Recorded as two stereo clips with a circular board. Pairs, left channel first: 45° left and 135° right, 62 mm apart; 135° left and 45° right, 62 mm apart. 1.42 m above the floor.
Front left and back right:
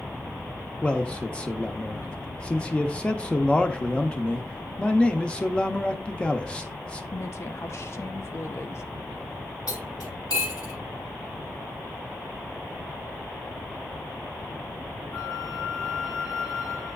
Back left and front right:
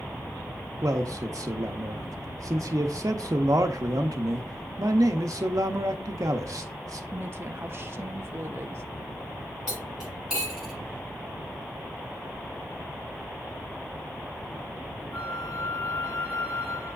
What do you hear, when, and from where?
0.8 s a man speaking: 25° right, 0.6 m
7.1 s a woman speaking: 5° left, 0.5 m
9.7 s cutlery clinking: 45° left, 1.5 m
15.1 s a flute: 80° left, 1.7 m